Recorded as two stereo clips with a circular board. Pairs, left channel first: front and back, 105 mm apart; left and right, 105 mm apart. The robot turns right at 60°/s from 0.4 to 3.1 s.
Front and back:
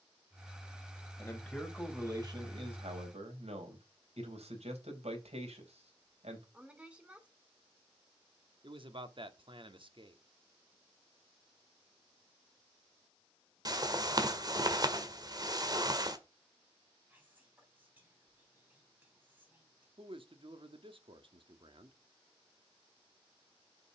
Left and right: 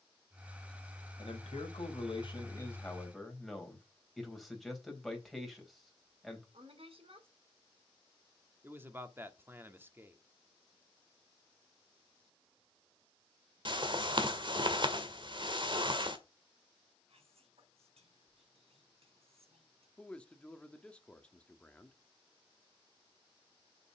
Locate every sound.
1.2 s a man speaking: 65° left, 3.5 m; by 6.4 s straight behind, 3.5 m
6.5 s a woman speaking: 100° right, 2.5 m
8.6 s a man speaking: 155° right, 1.3 m
13.7 s a whoosh: 130° right, 1.5 m
17.1 s whispering: 105° right, 4.5 m
20.0 s a man speaking: 170° left, 1.2 m